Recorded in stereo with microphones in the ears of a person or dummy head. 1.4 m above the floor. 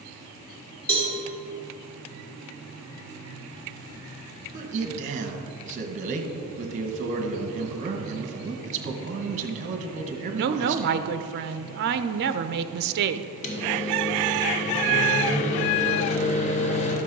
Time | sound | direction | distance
0.9 | a cowbell | 15° left (ahead or behind) | 3 m
4.5 | a man speaking | 35° right (ahead or behind) | 1.5 m
10.3 | a woman speaking | 55° right (ahead or behind) | 0.6 m
13.4 | a microwave | 40° left (ahead or behind) | 1.5 m